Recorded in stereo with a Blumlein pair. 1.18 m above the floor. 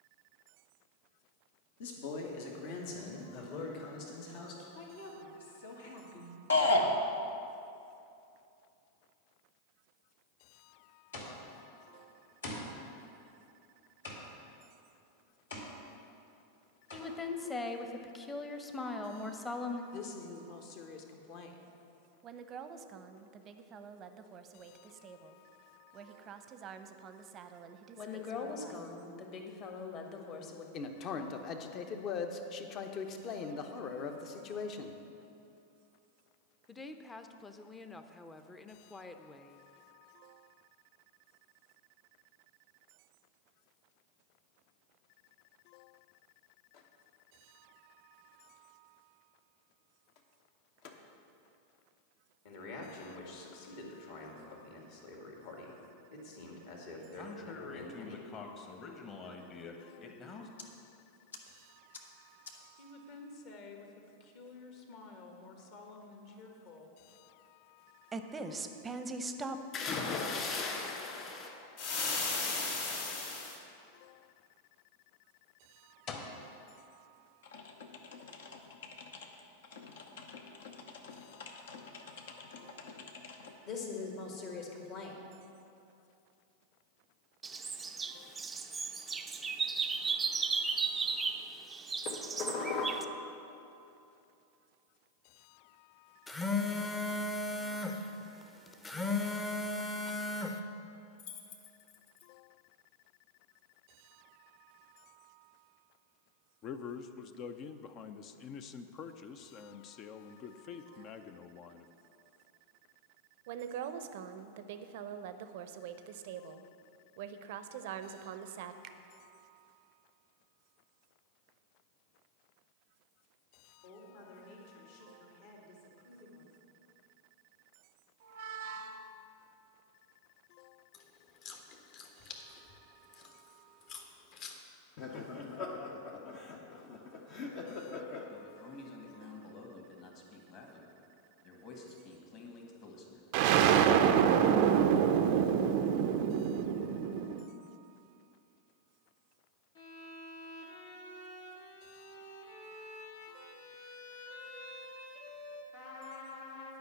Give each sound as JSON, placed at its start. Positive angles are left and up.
{"t": 1.8, "sound": "a man speaking", "azimuth_deg": 55, "distance_m": 1.0}
{"t": 4.8, "sound": "a woman speaking", "azimuth_deg": 70, "distance_m": 1.8}
{"t": 6.5, "sound": "a shout", "azimuth_deg": 70, "distance_m": 1.3}
{"t": 11.1, "sound": "an alarm clock", "azimuth_deg": 70, "distance_m": 2.5}
{"t": 16.9, "sound": "a woman speaking", "azimuth_deg": 10, "distance_m": 1.0}
{"t": 19.9, "sound": "a woman speaking", "azimuth_deg": 45, "distance_m": 1.3}
{"t": 22.2, "sound": "a woman speaking", "azimuth_deg": -30, "distance_m": 0.7}
{"t": 28.0, "sound": "a woman speaking", "azimuth_deg": 35, "distance_m": 1.6}
{"t": 30.7, "sound": "a man speaking", "azimuth_deg": 35, "distance_m": 0.9}
{"t": 36.7, "sound": "a woman speaking", "azimuth_deg": 10, "distance_m": 0.7}
{"t": 46.7, "sound": "a microwave", "azimuth_deg": 45, "distance_m": 1.0}
{"t": 52.5, "sound": "a man speaking", "azimuth_deg": 55, "distance_m": 2.0}
{"t": 57.2, "sound": "a man speaking", "azimuth_deg": 30, "distance_m": 1.4}
{"t": 60.6, "sound": "ticking", "azimuth_deg": 70, "distance_m": 1.0}
{"t": 62.8, "sound": "a woman speaking", "azimuth_deg": 45, "distance_m": 1.6}
{"t": 68.1, "sound": "a woman speaking", "azimuth_deg": -15, "distance_m": 0.7}
{"t": 69.7, "sound": "a splash", "azimuth_deg": 30, "distance_m": 1.9}
{"t": 71.8, "sound": "frying", "azimuth_deg": 55, "distance_m": 2.5}
{"t": 76.1, "sound": "an alarm clock", "azimuth_deg": 35, "distance_m": 1.5}
{"t": 77.4, "sound": "typing on a keyboard", "azimuth_deg": 60, "distance_m": 0.9}
{"t": 83.7, "sound": "a woman speaking", "azimuth_deg": 45, "distance_m": 1.7}
{"t": 87.4, "sound": "a bird", "azimuth_deg": -15, "distance_m": 0.5}
{"t": 92.0, "sound": "dishes clattering", "azimuth_deg": 50, "distance_m": 1.8}
{"t": 96.3, "sound": "a phone buzzing", "azimuth_deg": 10, "distance_m": 0.8}
{"t": 101.2, "sound": "keys jangling", "azimuth_deg": 50, "distance_m": 1.2}
{"t": 106.6, "sound": "a man speaking", "azimuth_deg": 35, "distance_m": 0.5}
{"t": 113.5, "sound": "a woman speaking", "azimuth_deg": -50, "distance_m": 0.6}
{"t": 118.8, "sound": "a finger snap", "azimuth_deg": -35, "distance_m": 0.6}
{"t": 123.8, "sound": "a woman speaking", "azimuth_deg": 55, "distance_m": 2.5}
{"t": 128.2, "sound": "a squeak", "azimuth_deg": -55, "distance_m": 0.7}
{"t": 130.9, "sound": "chewing", "azimuth_deg": 40, "distance_m": 1.2}
{"t": 135.0, "sound": "laughter", "azimuth_deg": 45, "distance_m": 0.9}
{"t": 138.3, "sound": "a man speaking", "azimuth_deg": 40, "distance_m": 2.0}
{"t": 143.3, "sound": "an explosion", "azimuth_deg": -45, "distance_m": 0.5}
{"t": 149.8, "sound": "a violin", "azimuth_deg": 60, "distance_m": 1.3}
{"t": 155.7, "sound": "a trumpet", "azimuth_deg": 65, "distance_m": 2.0}